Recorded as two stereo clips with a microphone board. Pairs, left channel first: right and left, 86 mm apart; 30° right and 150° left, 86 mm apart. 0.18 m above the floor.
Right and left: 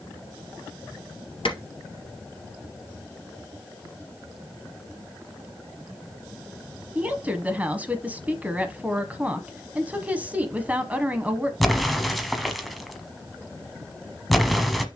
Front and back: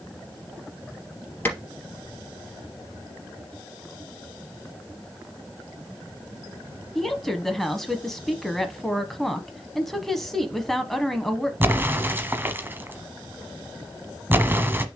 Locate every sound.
1.4 s a clap: 95° right, 2.5 m
7.0 s a woman speaking: 55° left, 1.0 m
11.6 s an explosion: straight behind, 1.0 m